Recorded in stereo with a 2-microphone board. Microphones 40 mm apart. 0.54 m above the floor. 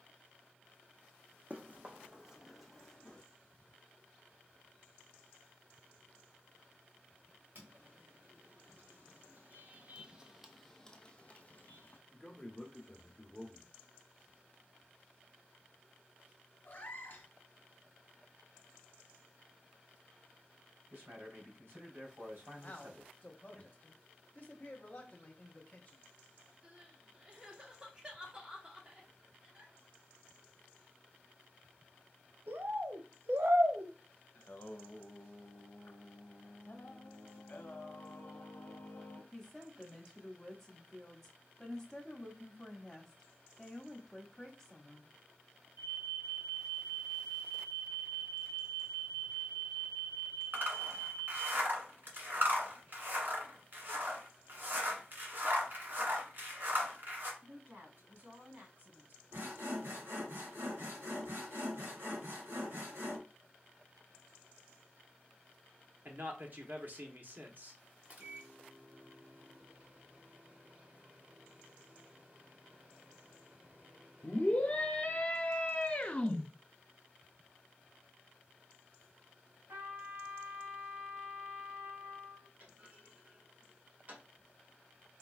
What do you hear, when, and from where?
1.5 s running footsteps: 45° right (ahead or behind), 1.1 m; by 3.2 s 20° left (ahead or behind), 1.2 m
7.5 s footsteps: 70° right (ahead or behind), 2 m; by 12.0 s 50° left (ahead or behind), 1.2 m
12.1 s a man speaking: 20° left (ahead or behind), 1.1 m
16.6 s a cat meowing: 50° left (ahead or behind), 1.2 m
20.9 s a man speaking: 70° right (ahead or behind), 2.5 m
22.6 s a man speaking: 40° left (ahead or behind), 1.0 m
26.6 s crying: 20° right (ahead or behind), 1.1 m
32.5 s a bird: 65° right (ahead or behind), 0.8 m
34.4 s singing: 55° left (ahead or behind), 0.8 m
39.3 s a woman speaking: centre (ahead or behind), 1.1 m
45.8 s an alarm: 60° right (ahead or behind), 3 m
50.5 s a zipper: 50° right (ahead or behind), 1.7 m
57.4 s a woman speaking: 55° right (ahead or behind), 3 m
59.3 s sawing: 70° right (ahead or behind), 2.5 m
66.0 s a man speaking: 50° right (ahead or behind), 1.0 m
68.0 s a microwave: 40° right (ahead or behind), 0.8 m
74.2 s a scream: 40° left (ahead or behind), 0.8 m
79.7 s a trumpet: 55° right (ahead or behind), 3 m
82.6 s a clunk: 40° right (ahead or behind), 2 m